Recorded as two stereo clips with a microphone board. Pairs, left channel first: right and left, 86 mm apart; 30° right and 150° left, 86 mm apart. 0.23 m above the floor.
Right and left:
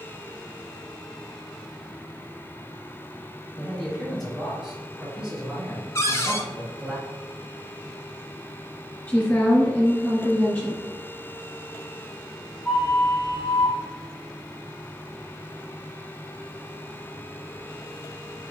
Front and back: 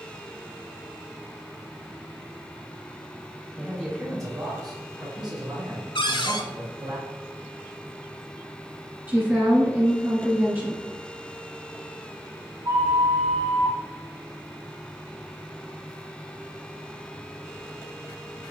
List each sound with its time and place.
3.6 s a man speaking: 140° right, 1.1 m; by 7.0 s 160° left, 2.5 m
6.0 s a cupboard door: 35° right, 0.6 m
9.1 s a woman speaking: 155° right, 1.8 m
12.7 s a flute: 175° right, 2 m